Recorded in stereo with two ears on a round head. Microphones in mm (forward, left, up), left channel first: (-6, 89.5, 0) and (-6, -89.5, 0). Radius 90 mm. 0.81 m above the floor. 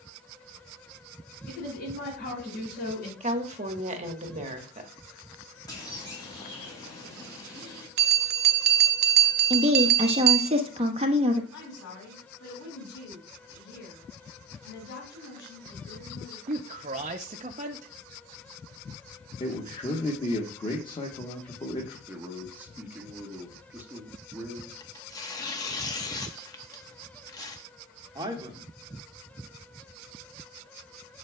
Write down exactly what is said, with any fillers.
If it is in my power to do so in California and America. Indeed, I shall insist upon coming over. I'm sorry, but it wouldn't do here. An indoctrination is illegal. You cry, sycophant? It would surely be of great psychological interest. The road speaking a little, just a rare. Ivan.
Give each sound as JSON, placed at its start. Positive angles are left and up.
{"t": 1.5, "sound": "a woman speaking", "side_deg": 55, "distance_m": 5.0}
{"t": 3.2, "sound": "a woman speaking", "side_deg": -35, "distance_m": 1.0}
{"t": 5.7, "sound": "a bird", "side_deg": 20, "distance_m": 4.0}
{"t": 8.0, "sound": "a bell", "side_deg": -50, "distance_m": 0.6}
{"t": 9.5, "sound": "a woman speaking", "side_deg": -30, "distance_m": 1.1}
{"t": 11.5, "sound": "a woman speaking", "side_deg": 65, "distance_m": 3.5}
{"t": 16.5, "sound": "a man speaking", "side_deg": -35, "distance_m": 0.5}
{"t": 19.4, "sound": "a man speaking", "side_deg": 25, "distance_m": 0.8}
{"t": 22.1, "sound": "a man speaking", "side_deg": -10, "distance_m": 1.4}
{"t": 24.8, "sound": "tearing paper", "side_deg": 20, "distance_m": 0.9}
{"t": 28.1, "sound": "a man speaking", "side_deg": -20, "distance_m": 1.1}